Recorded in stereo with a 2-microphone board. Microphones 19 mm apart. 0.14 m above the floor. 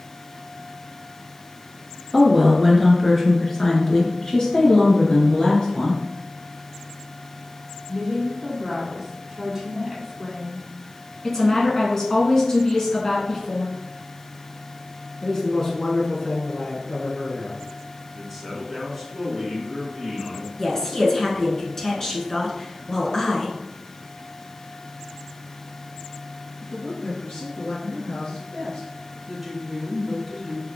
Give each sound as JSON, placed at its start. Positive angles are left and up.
{"t": 2.1, "sound": "a woman speaking", "side_deg": -10, "distance_m": 1.7}
{"t": 7.9, "sound": "a woman speaking", "side_deg": -20, "distance_m": 1.7}
{"t": 11.2, "sound": "a woman speaking", "side_deg": 25, "distance_m": 1.1}
{"t": 15.2, "sound": "a man speaking", "side_deg": 25, "distance_m": 1.1}
{"t": 18.1, "sound": "a man speaking", "side_deg": 10, "distance_m": 1.7}
{"t": 20.6, "sound": "a woman speaking", "side_deg": 30, "distance_m": 1.3}
{"t": 26.6, "sound": "a man speaking", "side_deg": 50, "distance_m": 2.0}
{"t": 29.3, "sound": "a woman speaking", "side_deg": -5, "distance_m": 1.7}